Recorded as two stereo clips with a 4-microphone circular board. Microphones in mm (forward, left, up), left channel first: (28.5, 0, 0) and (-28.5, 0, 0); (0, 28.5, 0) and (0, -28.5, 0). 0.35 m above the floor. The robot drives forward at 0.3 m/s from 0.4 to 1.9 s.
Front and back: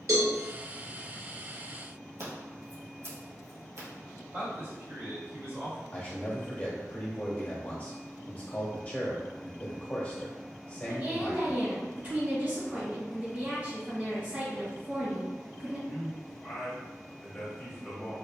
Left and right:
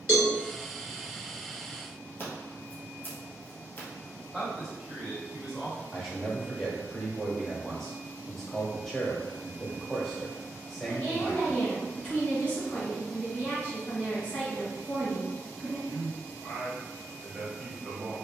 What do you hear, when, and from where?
0.1 s a cowbell: 170° left, 1.8 m
2.2 s scissors: 145° left, 1.4 m
4.3 s a man speaking: straight behind, 2.0 m
5.9 s a man speaking: 10° left, 1.0 m
10.9 s a woman speaking: 135° left, 1.4 m
15.9 s a man speaking: 60° right, 1.2 m